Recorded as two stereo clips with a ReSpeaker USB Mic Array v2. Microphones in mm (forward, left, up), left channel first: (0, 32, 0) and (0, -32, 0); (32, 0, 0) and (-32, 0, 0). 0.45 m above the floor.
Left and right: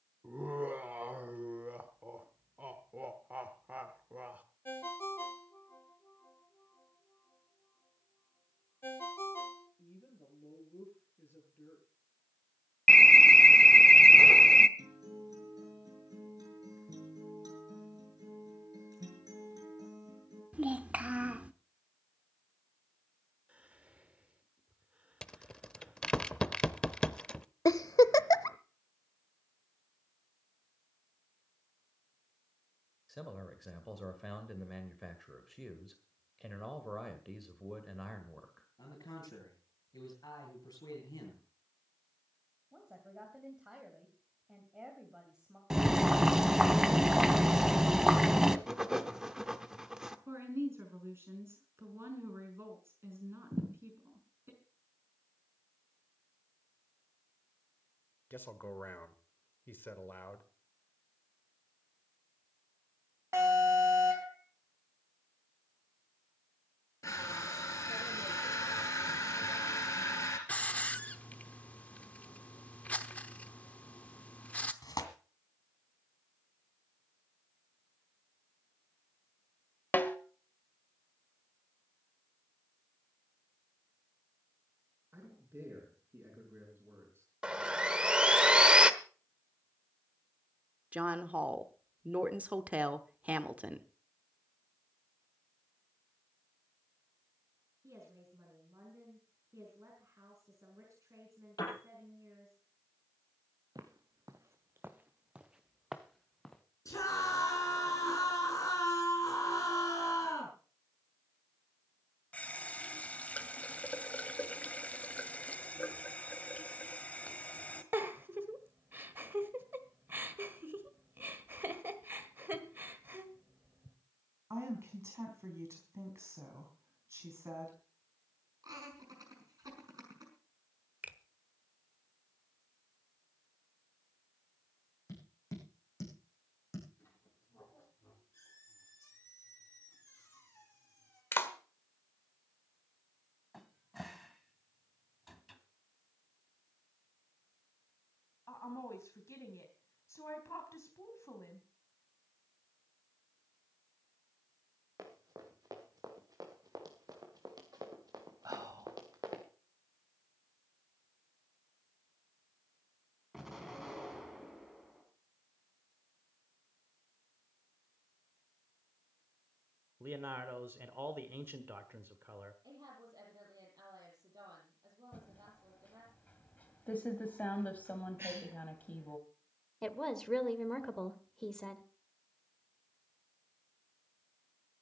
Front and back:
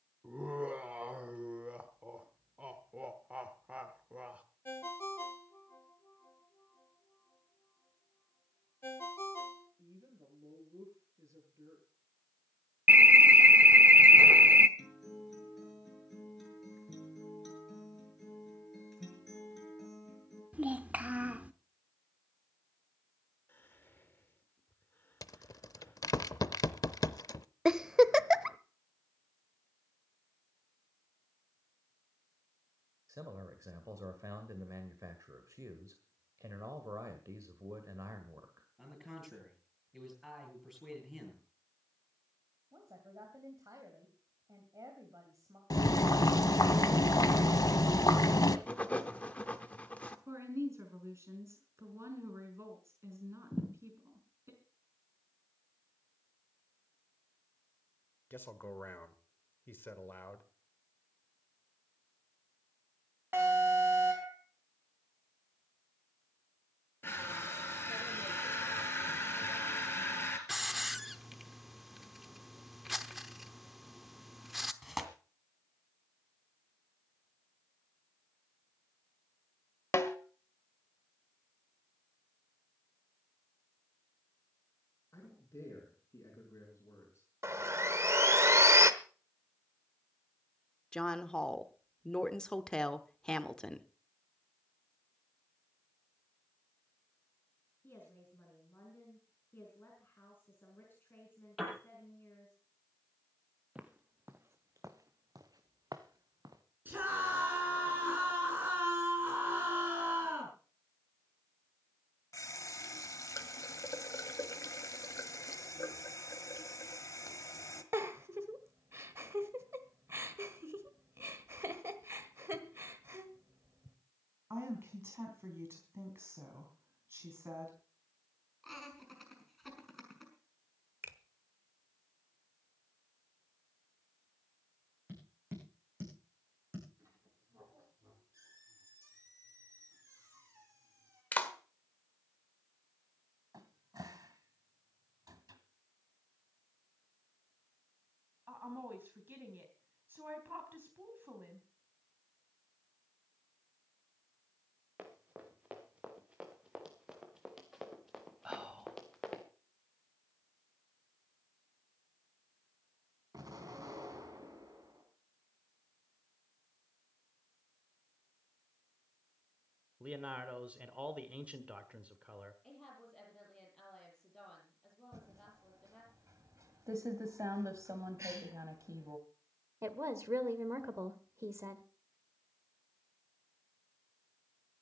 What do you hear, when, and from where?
0.2 s laughter: 130° right, 1.1 m
4.7 s a ringtone: 45° left, 1.4 m
9.8 s a woman speaking: 145° left, 8 m
12.9 s an alarm: 155° left, 1.1 m
14.8 s a guitar: 85° right, 6.5 m
20.5 s a child speaking: 140° right, 0.5 m
23.5 s whispering: 35° right, 1.3 m
25.2 s a rattle: 15° left, 0.5 m
27.6 s a giggle: 100° left, 0.6 m
33.1 s a man speaking: 175° left, 1.6 m
38.8 s a man speaking: 90° left, 9 m
42.7 s a woman speaking: 170° right, 3 m
45.7 s boiling: 10° right, 1.0 m
48.7 s writing: 20° right, 1.1 m
50.3 s a woman speaking: 140° right, 5 m
53.5 s a thud: 110° right, 4.5 m
58.3 s a man speaking: 45° left, 1.5 m
63.3 s an alarm: 130° right, 5.5 m
67.0 s crushing: 55° left, 2.5 m
70.5 s a hiss: 100° left, 1.0 m
74.8 s tearing paper: 95° left, 1.9 m
79.9 s a snare drum: 35° left, 1.3 m
85.1 s a man speaking: 40° right, 6 m
87.4 s sawing: 160° right, 1.0 m
90.9 s a woman speaking: 60° right, 0.9 m
97.8 s a woman speaking: 55° right, 5 m
101.6 s a piano: 95° left, 6.5 m
103.8 s footsteps: 110° right, 1.8 m; by 106.6 s 170° left, 2.5 m
106.8 s a scream: 120° left, 6 m
112.3 s a running tap: 25° left, 1.6 m
117.9 s a giggle: 140° right, 1.4 m
124.5 s a woman speaking: 135° right, 4 m
128.6 s laughter: 90° right, 6 m
131.0 s a finger snap: 150° right, 1.1 m
135.1 s tapping: 125° left, 8 m
137.0 s a squeak: 140° left, 8.5 m
141.3 s a clap: 55° left, 1.5 m
143.5 s a cupboard door: straight behind, 1.4 m
148.5 s a woman speaking: 125° left, 3.5 m
155.0 s running footsteps: 115° right, 4.5 m; by 159.4 s 75° right, 2.5 m
158.4 s whispering: 110° right, 2 m
163.3 s an explosion: 175° right, 4.5 m
170.0 s a man speaking: 120° right, 1.4 m
172.6 s a woman speaking: 80° right, 10 m
175.1 s typing on a keyboard: 150° left, 2 m
178.2 s a cough: 140° right, 6 m
179.8 s a woman speaking: 165° left, 1.4 m